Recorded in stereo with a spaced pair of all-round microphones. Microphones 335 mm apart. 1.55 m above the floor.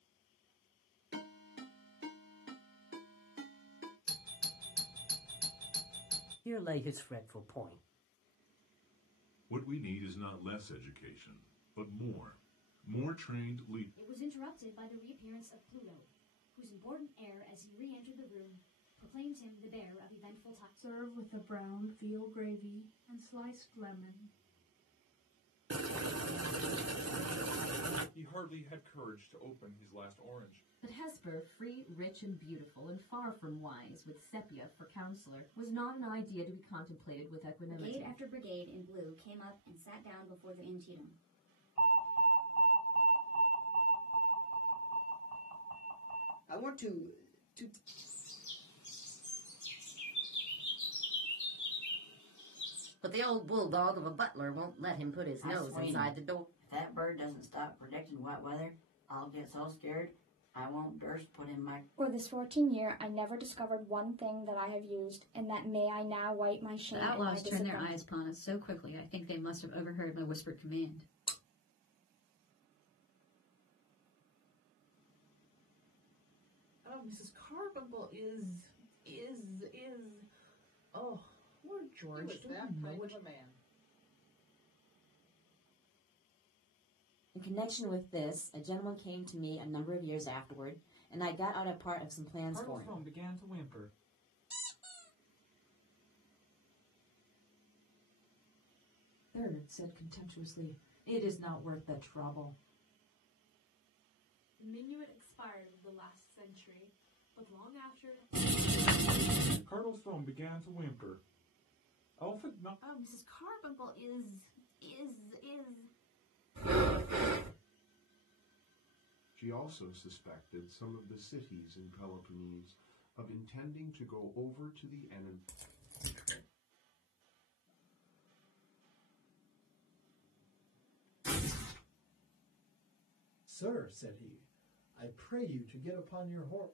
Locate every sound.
1.1 s a ringtone: 35° right (ahead or behind), 1.4 m
4.1 s a doorbell: centre (ahead or behind), 1.7 m
6.5 s a man speaking: 10° left (ahead or behind), 0.5 m
9.5 s a man speaking: 65° left (ahead or behind), 0.7 m
14.0 s a woman speaking: 90° left, 1.0 m
20.8 s a woman speaking: 75° left (ahead or behind), 1.2 m
25.7 s boiling: 45° right (ahead or behind), 0.5 m
28.1 s a man speaking: 20° left (ahead or behind), 0.7 m
30.8 s a woman speaking: 70° left (ahead or behind), 1.8 m
37.7 s a woman speaking: 60° right (ahead or behind), 0.8 m
41.8 s an alarm: 65° left (ahead or behind), 1.7 m
46.5 s a man speaking: 25° left (ahead or behind), 0.9 m
47.9 s a bird: 60° left (ahead or behind), 0.7 m
53.0 s a woman speaking: 35° right (ahead or behind), 0.6 m
55.4 s a man speaking: 75° left (ahead or behind), 1.3 m
62.0 s a woman speaking: 15° right (ahead or behind), 0.7 m
66.9 s a woman speaking: 45° left (ahead or behind), 0.6 m
71.3 s chewing: 15° left (ahead or behind), 0.7 m
76.8 s a woman speaking: 25° right (ahead or behind), 0.8 m
82.1 s a woman speaking: 15° left (ahead or behind), 1.4 m
87.3 s a woman speaking: 10° left (ahead or behind), 0.8 m
92.5 s a man speaking: 5° left (ahead or behind), 1.5 m
94.5 s a squeak: 15° left (ahead or behind), 1.5 m
99.3 s a woman speaking: 75° left (ahead or behind), 0.8 m
104.6 s a woman speaking: 90° left, 1.0 m
108.3 s writing: 80° right, 1.0 m
109.7 s a man speaking: 10° left (ahead or behind), 0.7 m
112.8 s a woman speaking: 55° left (ahead or behind), 0.6 m
116.6 s breathing: 55° right (ahead or behind), 0.8 m
119.4 s a man speaking: 75° left (ahead or behind), 0.6 m
125.5 s a crack: 10° left (ahead or behind), 0.7 m
131.2 s tearing paper: 35° left (ahead or behind), 1.3 m
133.5 s a man speaking: 50° left (ahead or behind), 1.0 m